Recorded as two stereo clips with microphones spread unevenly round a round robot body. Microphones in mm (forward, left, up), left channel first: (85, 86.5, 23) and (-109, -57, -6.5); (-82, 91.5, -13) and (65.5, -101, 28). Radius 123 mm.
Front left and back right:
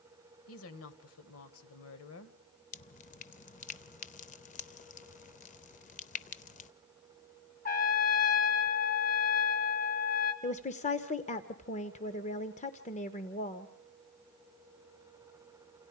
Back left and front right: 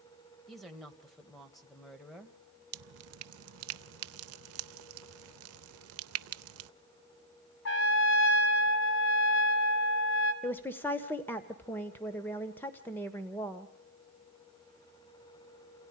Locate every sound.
0.5 s a woman speaking: 45° left, 1.9 m
2.7 s dripping: 25° right, 0.5 m
7.7 s a trumpet: 90° left, 2 m
10.4 s a woman speaking: 75° left, 1.2 m